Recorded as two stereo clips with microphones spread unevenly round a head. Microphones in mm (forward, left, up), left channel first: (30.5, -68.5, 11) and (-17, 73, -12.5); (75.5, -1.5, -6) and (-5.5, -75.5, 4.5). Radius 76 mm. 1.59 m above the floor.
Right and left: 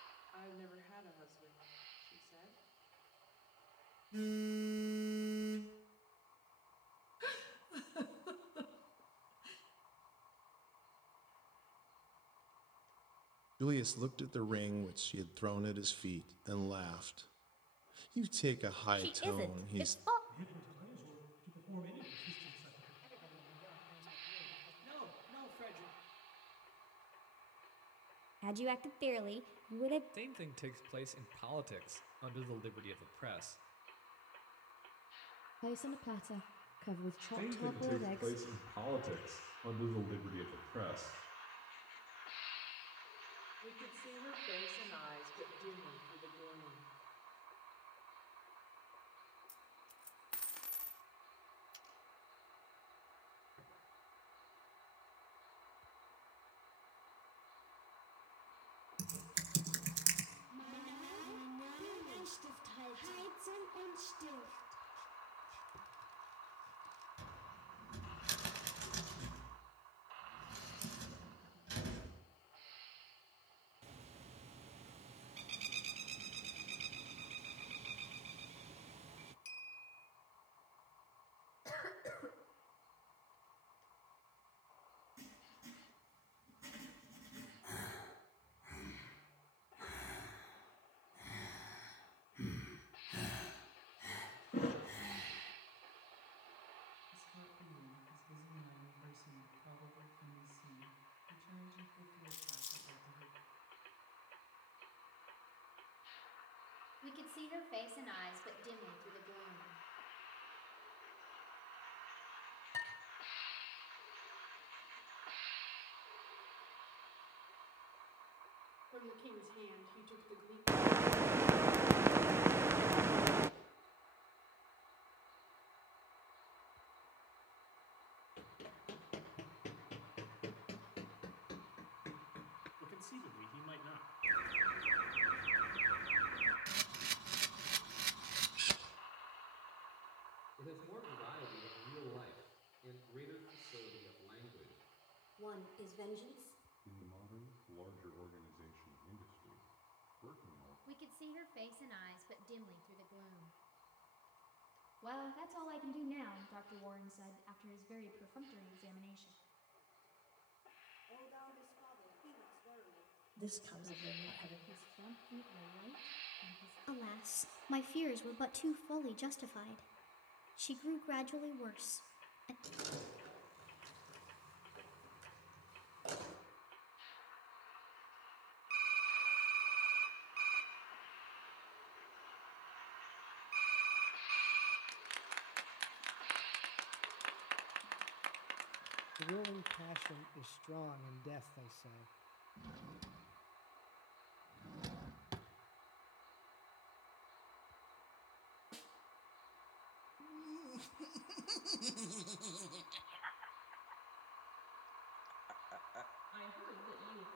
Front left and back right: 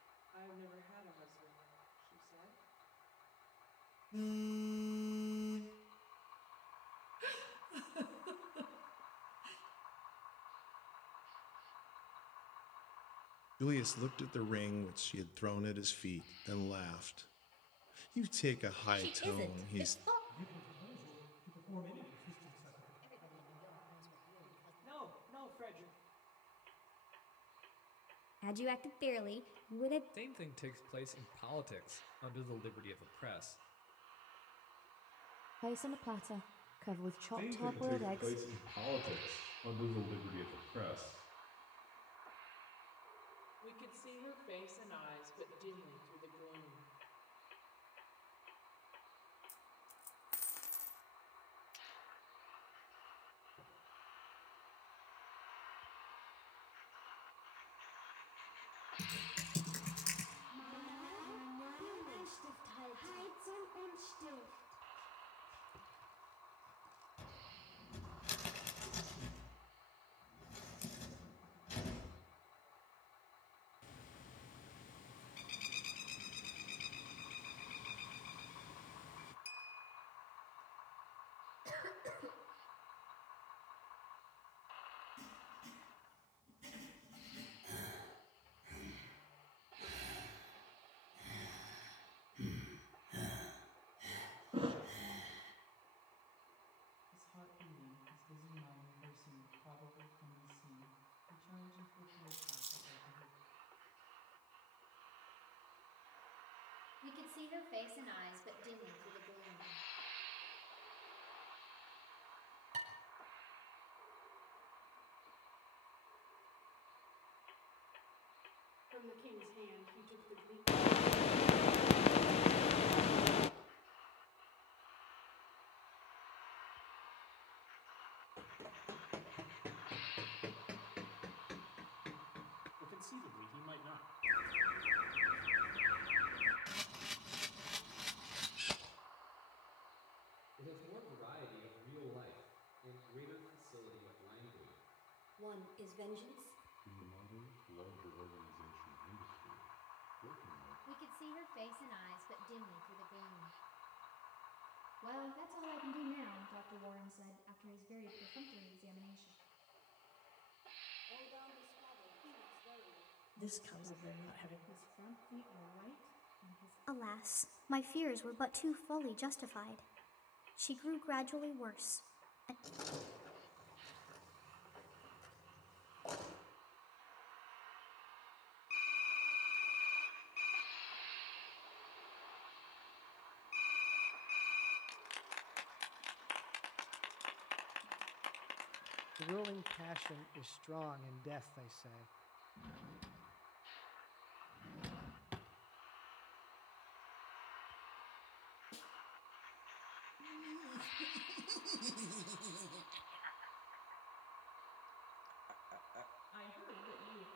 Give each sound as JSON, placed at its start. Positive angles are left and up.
{"t": 0.3, "sound": "a woman speaking", "azimuth_deg": -160, "distance_m": 4.5}
{"t": 4.1, "sound": "a phone buzzing", "azimuth_deg": 115, "distance_m": 3.5}
{"t": 7.2, "sound": "a giggle", "azimuth_deg": -135, "distance_m": 2.0}
{"t": 13.6, "sound": "a man speaking", "azimuth_deg": 50, "distance_m": 0.9}
{"t": 18.9, "sound": "a woman speaking", "azimuth_deg": -170, "distance_m": 0.8}
{"t": 20.3, "sound": "a man speaking", "azimuth_deg": 90, "distance_m": 8.5}
{"t": 23.0, "sound": "a woman speaking", "azimuth_deg": 20, "distance_m": 6.5}
{"t": 24.8, "sound": "a man speaking", "azimuth_deg": 145, "distance_m": 3.0}
{"t": 28.4, "sound": "a woman speaking", "azimuth_deg": 55, "distance_m": 1.0}
{"t": 30.1, "sound": "a man speaking", "azimuth_deg": 65, "distance_m": 1.1}
{"t": 35.6, "sound": "a woman speaking", "azimuth_deg": -75, "distance_m": 0.7}
{"t": 37.3, "sound": "a man speaking", "azimuth_deg": 180, "distance_m": 2.5}
{"t": 43.6, "sound": "a woman speaking", "azimuth_deg": 20, "distance_m": 6.0}
{"t": 49.5, "sound": "a dropped coin", "azimuth_deg": -10, "distance_m": 1.1}
{"t": 51.7, "sound": "a finger snap", "azimuth_deg": 45, "distance_m": 6.5}
{"t": 53.6, "sound": "tapping", "azimuth_deg": 100, "distance_m": 5.5}
{"t": 59.0, "sound": "typing on a keyboard", "azimuth_deg": 125, "distance_m": 1.9}
{"t": 60.3, "sound": "a cupboard door", "azimuth_deg": 155, "distance_m": 1.9}
{"t": 67.2, "sound": "a cupboard door", "azimuth_deg": 95, "distance_m": 5.5}
{"t": 73.8, "sound": "a bird", "azimuth_deg": 60, "distance_m": 0.7}
{"t": 79.5, "sound": "a clink", "azimuth_deg": -70, "distance_m": 3.5}
{"t": 81.7, "sound": "a cough", "azimuth_deg": -140, "distance_m": 3.5}
{"t": 85.2, "sound": "writing", "azimuth_deg": 180, "distance_m": 8.0}
{"t": 87.6, "sound": "a gasp", "azimuth_deg": -145, "distance_m": 4.5}
{"t": 94.5, "sound": "a thud", "azimuth_deg": -110, "distance_m": 5.0}
{"t": 97.1, "sound": "a woman speaking", "azimuth_deg": 140, "distance_m": 8.0}
{"t": 102.3, "sound": "crumpling", "azimuth_deg": -125, "distance_m": 7.5}
{"t": 107.0, "sound": "a woman speaking", "azimuth_deg": -155, "distance_m": 5.5}
{"t": 112.7, "sound": "dishes clattering", "azimuth_deg": -145, "distance_m": 5.5}
{"t": 118.9, "sound": "a woman speaking", "azimuth_deg": 170, "distance_m": 5.5}
{"t": 120.7, "sound": "a pop", "azimuth_deg": 30, "distance_m": 0.6}
{"t": 128.4, "sound": "running footsteps", "azimuth_deg": -80, "distance_m": 3.5}
{"t": 132.8, "sound": "a man speaking", "azimuth_deg": -95, "distance_m": 3.5}
{"t": 134.2, "sound": "an alarm", "azimuth_deg": 60, "distance_m": 3.5}
{"t": 136.7, "sound": "a camera shutter", "azimuth_deg": 140, "distance_m": 1.1}
{"t": 140.6, "sound": "a man speaking", "azimuth_deg": -160, "distance_m": 5.0}
{"t": 145.4, "sound": "a woman speaking", "azimuth_deg": -135, "distance_m": 4.5}
{"t": 146.8, "sound": "a man speaking", "azimuth_deg": 30, "distance_m": 4.0}
{"t": 150.9, "sound": "a woman speaking", "azimuth_deg": 85, "distance_m": 1.3}
{"t": 155.0, "sound": "a woman speaking", "azimuth_deg": -160, "distance_m": 3.0}
{"t": 161.1, "sound": "a woman speaking", "azimuth_deg": -120, "distance_m": 4.0}
{"t": 163.4, "sound": "a woman speaking", "azimuth_deg": 45, "distance_m": 4.0}
{"t": 164.7, "sound": "a woman speaking", "azimuth_deg": 55, "distance_m": 2.0}
{"t": 166.9, "sound": "a woman speaking", "azimuth_deg": -25, "distance_m": 1.4}
{"t": 172.6, "sound": "a door slam", "azimuth_deg": 115, "distance_m": 6.5}
{"t": 178.7, "sound": "typing on a keyboard", "azimuth_deg": 85, "distance_m": 3.5}
{"t": 184.9, "sound": "a clap", "azimuth_deg": 85, "distance_m": 1.7}
{"t": 189.2, "sound": "a man speaking", "azimuth_deg": -60, "distance_m": 0.7}
{"t": 192.6, "sound": "a drawer", "azimuth_deg": 170, "distance_m": 0.7}
{"t": 198.7, "sound": "a snare drum", "azimuth_deg": 20, "distance_m": 2.0}
{"t": 200.2, "sound": "laughter", "azimuth_deg": -160, "distance_m": 1.6}
{"t": 206.3, "sound": "a woman speaking", "azimuth_deg": 80, "distance_m": 8.0}